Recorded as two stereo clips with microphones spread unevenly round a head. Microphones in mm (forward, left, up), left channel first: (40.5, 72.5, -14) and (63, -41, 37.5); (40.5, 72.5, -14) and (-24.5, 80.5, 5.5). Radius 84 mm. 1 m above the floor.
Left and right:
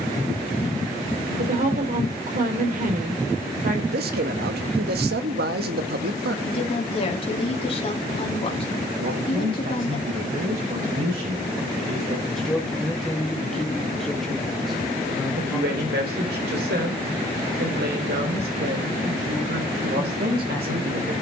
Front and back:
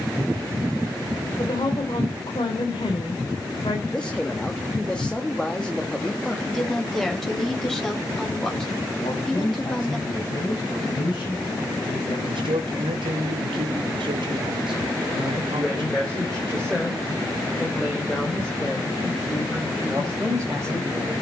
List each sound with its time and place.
1.4 s a woman speaking: 65° right, 3 m
3.9 s a man speaking: 85° right, 1.5 m
6.5 s a woman speaking: 75° left, 2.5 m
9.0 s a man speaking: 70° right, 5 m
12.3 s a man speaking: straight behind, 1.7 m
15.4 s a woman speaking: 90° right, 4.5 m
19.9 s a man speaking: 110° right, 5 m